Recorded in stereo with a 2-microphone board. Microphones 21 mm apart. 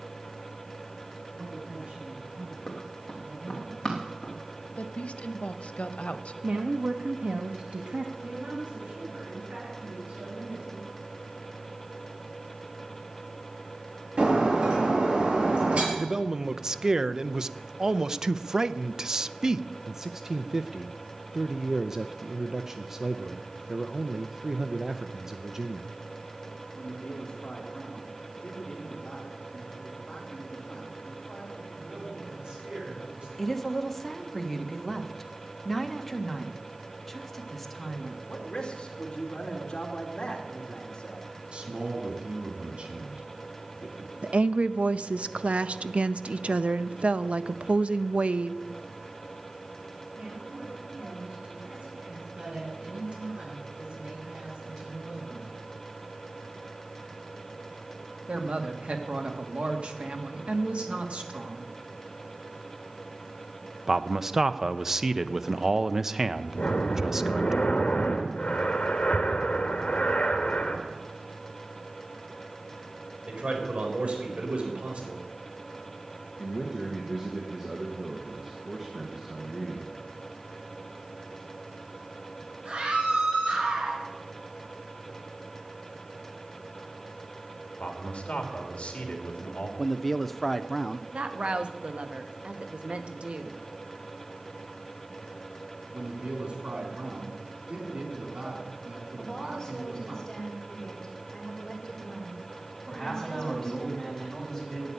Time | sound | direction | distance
1.3 | a woman speaking | 70° right (ahead or behind) | 5 m
2.7 | running footsteps | 25° left (ahead or behind) | 3.5 m
4.8 | a woman speaking | 65° left (ahead or behind) | 0.9 m
6.4 | a woman speaking | 80° right | 1.0 m
8.2 | a woman speaking | 80° right | 6 m
14.2 | breaking glass | 75° right (ahead or behind) | 7 m
15.9 | a man speaking | 25° right (ahead or behind) | 0.5 m
19.9 | a man speaking | 20° right (ahead or behind) | 0.5 m
26.8 | a man speaking | 35° left (ahead or behind) | 3.5 m
31.7 | a man speaking | 55° right (ahead or behind) | 8 m
33.4 | a woman speaking | 10° left (ahead or behind) | 1.4 m
38.3 | a man speaking | 40° left (ahead or behind) | 3 m
41.5 | a man speaking | 60° right (ahead or behind) | 3 m
44.2 | a woman speaking | 70° right (ahead or behind) | 0.6 m
50.1 | a woman speaking | 70° right (ahead or behind) | 9 m
52.4 | a woman speaking | 75° right (ahead or behind) | 7.5 m
58.3 | a woman speaking | 65° right (ahead or behind) | 1.9 m
63.9 | a man speaking | 20° right (ahead or behind) | 0.6 m
66.5 | breathing | 65° left (ahead or behind) | 2 m
73.3 | a man speaking | 75° right (ahead or behind) | 4 m
76.4 | a man speaking | 15° right (ahead or behind) | 1.8 m
82.7 | a scream | 80° right | 8 m
87.8 | a man speaking | 65° left (ahead or behind) | 2.5 m
89.8 | a man speaking | 5° left (ahead or behind) | 0.6 m
91.1 | a woman speaking | 65° right (ahead or behind) | 1.2 m
95.9 | a man speaking | 60° right (ahead or behind) | 4 m
99.2 | a woman speaking | 20° left (ahead or behind) | 4 m
102.9 | a man speaking | 5° left (ahead or behind) | 7 m